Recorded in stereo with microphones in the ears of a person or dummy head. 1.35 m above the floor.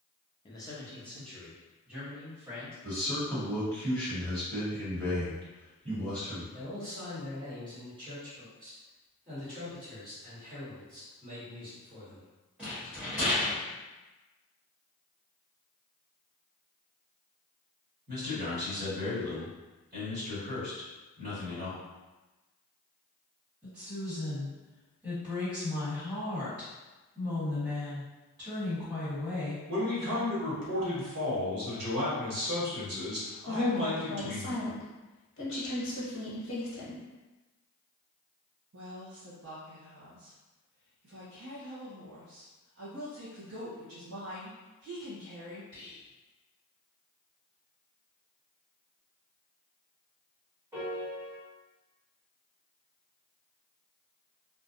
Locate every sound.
0.5 s a man speaking: 25° left (ahead or behind), 0.5 m; by 2.7 s 10° right (ahead or behind), 1.6 m
2.8 s a man speaking: 5° left (ahead or behind), 1.3 m
6.5 s a man speaking: 20° right (ahead or behind), 1.5 m
12.6 s a rattle: 5° right (ahead or behind), 1.4 m
18.1 s a man speaking: 50° right (ahead or behind), 1.4 m
23.6 s a woman speaking: 15° right (ahead or behind), 1.8 m
29.7 s a man speaking: 70° right (ahead or behind), 1.2 m
33.5 s a woman speaking: 55° left (ahead or behind), 0.9 m
38.7 s a woman speaking: 85° right, 0.9 m
45.7 s whispering: 20° right (ahead or behind), 1.7 m
50.7 s a piano: 15° right (ahead or behind), 1.5 m